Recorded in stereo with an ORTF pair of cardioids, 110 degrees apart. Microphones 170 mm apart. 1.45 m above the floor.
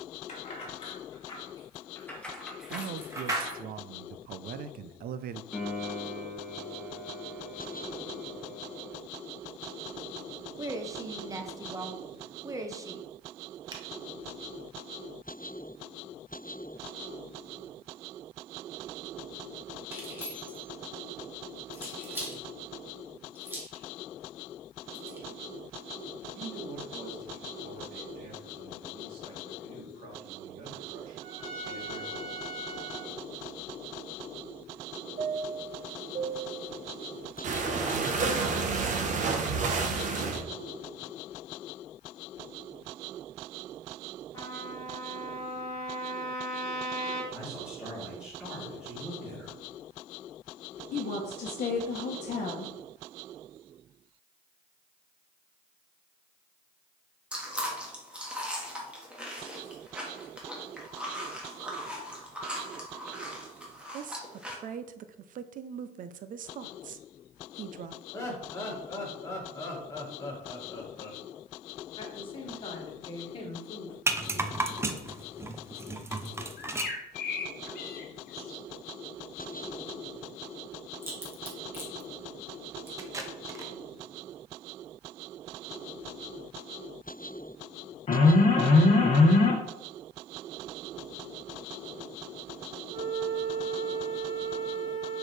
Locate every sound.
0.3 s keys jangling: 40° left, 2 m; by 3.6 s 25° right, 1.5 m
2.7 s a man speaking: 60° right, 0.5 m
5.5 s a piano: straight ahead, 1.7 m
10.6 s a woman speaking: 20° right, 0.9 m
13.7 s a finger snap: 25° right, 1.0 m
19.9 s keys jangling: 15° right, 1.9 m
26.4 s a man speaking: 55° right, 3 m
31.2 s a trumpet: 40° right, 2.5 m
35.2 s a chime: 40° right, 0.6 m
37.4 s breathing: 50° right, 1.0 m
44.3 s a trumpet: 20° left, 2.5 m
47.3 s a man speaking: 10° right, 3.5 m
50.9 s a woman speaking: 45° left, 1.1 m
57.3 s chewing: 5° right, 1.6 m
63.9 s a woman speaking: 50° right, 0.6 m
68.1 s laughter: 20° left, 2.5 m
72.0 s a woman speaking: 30° left, 1.8 m
74.1 s a rattle: 15° right, 0.6 m
76.6 s a bird: 70° left, 1.3 m
81.0 s a crack: 15° right, 2 m
83.0 s tape being pulled: 20° right, 0.9 m
88.1 s an alarm: 40° left, 1.5 m
92.9 s a flute: 25° right, 0.9 m